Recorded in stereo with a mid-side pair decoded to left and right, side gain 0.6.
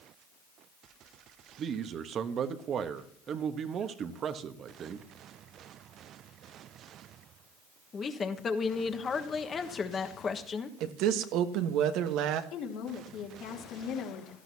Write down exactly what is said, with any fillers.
These are sung by the choir and will be most impressive, I think. We think that we need hardly answer that question. If this open weather lab... In a moment he had cast a minnow into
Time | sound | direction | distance
1.6 | a man speaking | 45° right | 1.2 m
7.9 | a woman speaking | 35° left | 1.4 m
10.8 | a woman speaking | 70° right | 1.3 m
12.5 | a woman speaking | 65° left | 3 m